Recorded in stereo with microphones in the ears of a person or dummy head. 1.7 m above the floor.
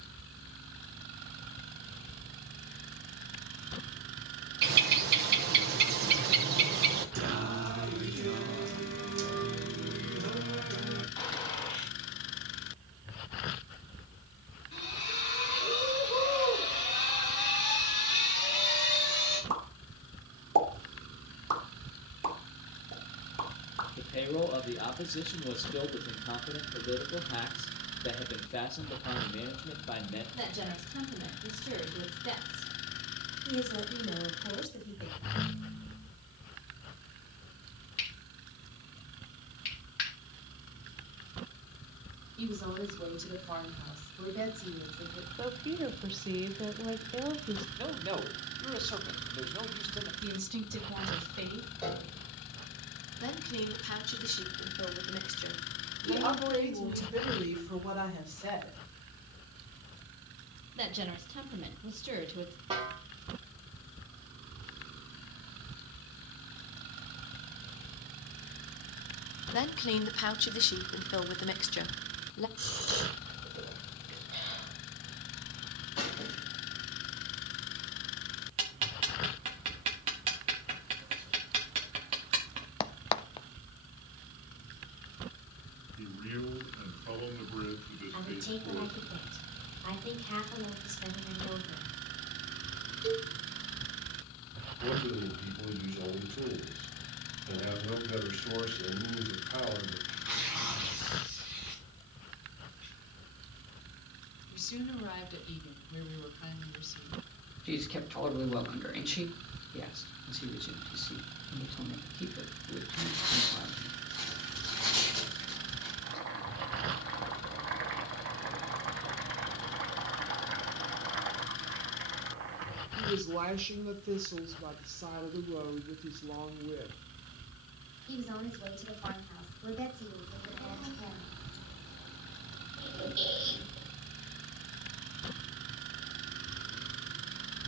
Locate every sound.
4.6 s a bird: 55° right (ahead or behind), 1.0 m
7.2 s singing: 60° right (ahead or behind), 0.9 m
11.2 s a gunshot: 20° left (ahead or behind), 1.4 m
14.7 s a splash: 30° left (ahead or behind), 3 m
19.5 s a pop: 75° right (ahead or behind), 2.5 m
24.0 s a man speaking: 35° left (ahead or behind), 1.1 m
30.3 s a woman speaking: 40° right (ahead or behind), 3.5 m
33.5 s a woman speaking: 20° left (ahead or behind), 3 m
35.2 s a ringtone: 15° right (ahead or behind), 5 m
38.0 s cutlery clinking: 75° left (ahead or behind), 3 m
42.4 s a woman speaking: 25° right (ahead or behind), 5.5 m
45.4 s a woman speaking: 25° right (ahead or behind), 1.0 m
47.8 s a man speaking: 25° right (ahead or behind), 1.5 m
50.2 s a woman speaking: 55° right (ahead or behind), 2 m
51.8 s a piano: 5° right (ahead or behind), 7 m
53.2 s a woman speaking: 75° left (ahead or behind), 3 m
56.0 s a woman speaking: 25° right (ahead or behind), 6.5 m
60.8 s a woman speaking: 40° right (ahead or behind), 1.0 m
62.7 s a snare drum: 30° right (ahead or behind), 2.5 m
69.5 s a woman speaking: 65° left (ahead or behind), 0.6 m
72.6 s a gasp: 60° right (ahead or behind), 5 m
76.0 s a squeak: 45° left (ahead or behind), 4 m
78.6 s ticking: 25° right (ahead or behind), 1.1 m
82.8 s a crack: 25° left (ahead or behind), 0.5 m
86.0 s a man speaking: 50° right (ahead or behind), 8 m
88.1 s a woman speaking: 40° right (ahead or behind), 8 m
93.0 s a cowbell: 30° right (ahead or behind), 2 m
94.8 s a man speaking: 40° right (ahead or behind), 7 m
100.1 s tearing paper: 10° right (ahead or behind), 3 m
104.5 s a woman speaking: 80° left, 2 m
107.7 s a man speaking: centre (ahead or behind), 2.5 m
112.9 s tearing paper: 25° right (ahead or behind), 7 m
116.0 s boiling: 65° right (ahead or behind), 1.1 m
123.0 s a woman speaking: 45° right (ahead or behind), 0.8 m
128.1 s a woman speaking: 15° right (ahead or behind), 7 m
130.3 s a child speaking: 40° right (ahead or behind), 7.5 m
132.8 s a squeak: 60° right (ahead or behind), 3 m